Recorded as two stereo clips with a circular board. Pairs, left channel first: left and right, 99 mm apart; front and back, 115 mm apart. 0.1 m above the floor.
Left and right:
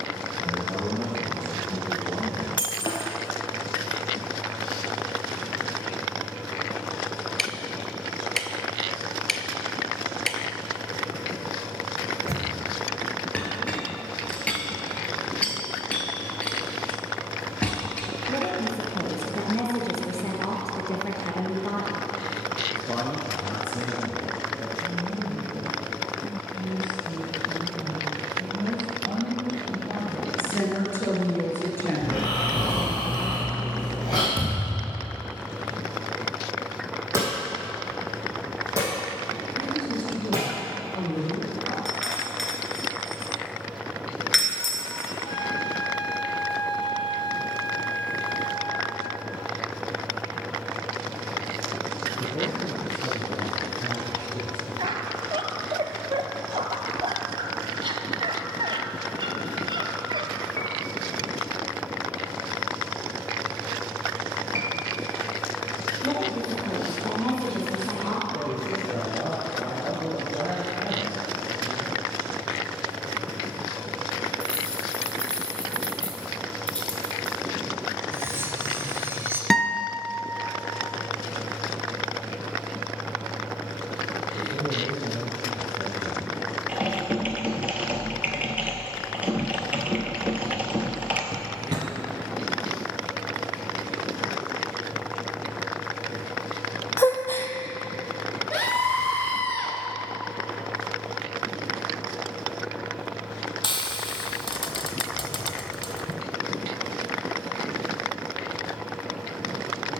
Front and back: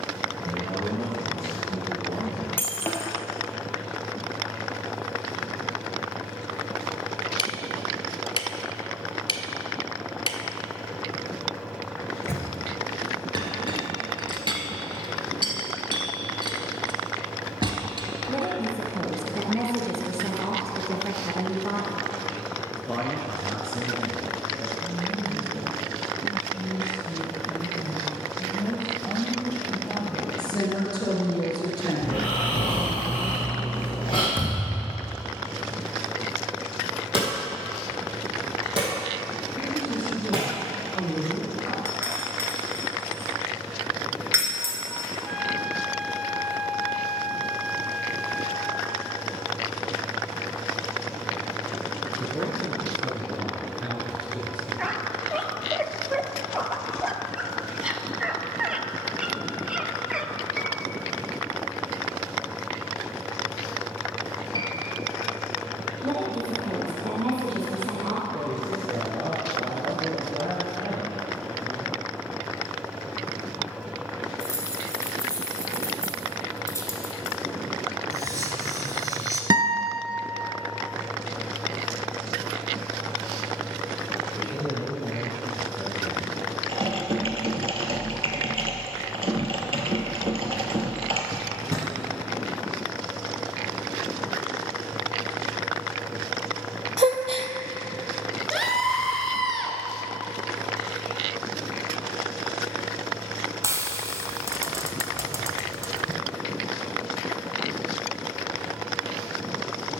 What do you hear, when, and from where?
0.4 s a man speaking: 170° right, 3 m; by 2.5 s 165° right, 5 m
2.6 s breaking glass: 70° left, 1.2 m
7.4 s ticking: 5° left, 0.6 m
12.0 s a microwave: 55° right, 1.1 m
13.3 s a clink: 160° left, 1.1 m
18.3 s a woman speaking: 125° left, 1.4 m
22.7 s a man speaking: 75° left, 1.2 m
24.8 s a woman speaking: 80° right, 2 m
30.4 s a woman speaking: 30° left, 2 m
32.0 s snoring: 45° left, 3.5 m
34.4 s a thud: 105° right, 1.7 m
37.1 s hammering: 145° right, 3.5 m
39.6 s a woman speaking: 75° left, 3.5 m
41.7 s a doorbell: 175° left, 1.7 m
45.2 s a flute: 95° left, 0.9 m
52.2 s a man speaking: 110° left, 1.9 m
54.8 s a squeak: 100° right, 0.5 m
60.6 s a piano: 85° left, 1.2 m
64.5 s a piano: 35° right, 1.3 m
66.0 s a woman speaking: 170° left, 3.5 m
68.3 s a man speaking: 145° right, 2 m
74.4 s keys jangling: 25° left, 1.1 m
78.1 s cutlery clinking: 140° right, 0.9 m
79.5 s a guitar: 175° left, 0.5 m
84.3 s a man speaking: 75° right, 2.0 m
86.7 s typing on a keyboard: 160° right, 0.9 m
91.3 s a drawer: 125° right, 1.3 m
97.0 s a gasp: 155° left, 0.6 m
98.5 s a scream: 80° left, 1.3 m
103.6 s frying: 120° left, 0.7 m